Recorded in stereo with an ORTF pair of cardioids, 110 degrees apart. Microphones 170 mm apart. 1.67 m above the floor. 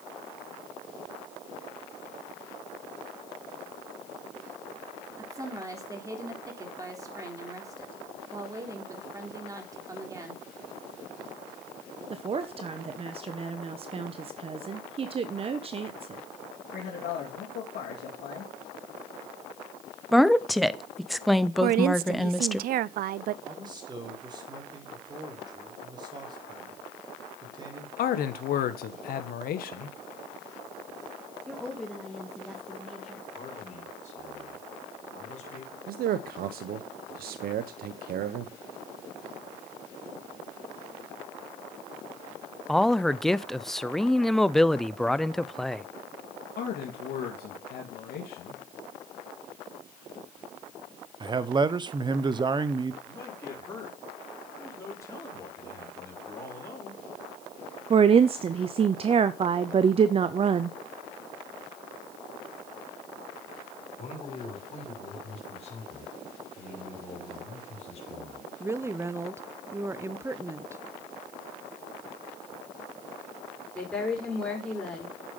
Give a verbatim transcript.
At sunrise, they hid in a thicket by a spring and rested, while waiting for the friendly night to come again. The fourth time that Master Meadow Mouse found his cousin, he took no chances. three hundred dollars. What requires you'll find? Burnt it! Exclaimed both Margaret and Mister terrified, but on the stove was smoking a porridge in a saucepan containing ardent words of admiration. You're older than I am, suggested the Major. Pardon me, Sir. Must be. Is there a constable to spare to take care of him? All her gift of serene immobility brought into play. Ardent words of admiration. I have letters from him desiring me. You might get hurt. There's no telling what could happen if you're all alone. For an instant he seemed terrified, but he did not run. Really, Reynold, you are impertinent. They buried him where he lay,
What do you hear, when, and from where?
5.2 s a woman speaking: 20° right, 3.5 m
12.1 s a woman speaking: 35° right, 1.1 m
16.7 s a man speaking: 70° left, 3.5 m
20.1 s a woman speaking: straight ahead, 0.7 m
21.6 s a woman speaking: 65° right, 0.5 m
23.4 s a man speaking: 25° right, 4 m
28.0 s a man speaking: 60° left, 1.6 m
31.5 s a woman speaking: 5° left, 2.5 m
33.3 s a man speaking: 40° left, 6 m
35.9 s a man speaking: 65° right, 0.9 m
42.7 s a man speaking: straight ahead, 0.5 m
46.6 s a man speaking: 65° left, 2 m
51.2 s a man speaking: 25° right, 0.9 m
53.0 s a man speaking: 20° left, 5 m
57.9 s a woman speaking: 35° right, 0.6 m
64.0 s a man speaking: 40° left, 6 m
68.6 s a woman speaking: 15° right, 0.7 m
73.8 s a woman speaking: 5° left, 5 m